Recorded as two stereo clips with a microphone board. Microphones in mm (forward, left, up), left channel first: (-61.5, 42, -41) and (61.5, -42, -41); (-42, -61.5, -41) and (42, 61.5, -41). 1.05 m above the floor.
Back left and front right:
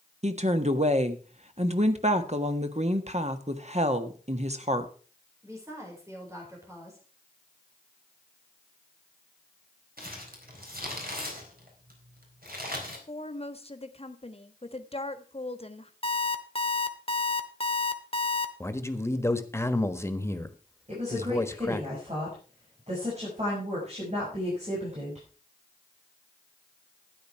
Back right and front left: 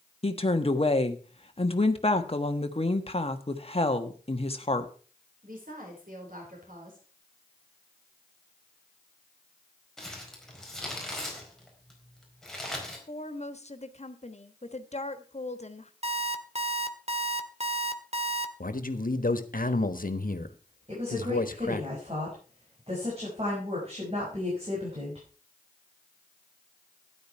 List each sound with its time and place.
0.2 s a woman speaking: 75° right, 1.3 m
5.4 s a woman speaking: 35° left, 4.5 m
10.0 s crumpling: 35° right, 4 m
13.1 s a woman speaking: 165° right, 1.3 m
16.0 s an alarm clock: 100° left, 1.3 m
18.6 s a man speaking: 140° right, 1.3 m
20.9 s a woman speaking: 10° left, 5.5 m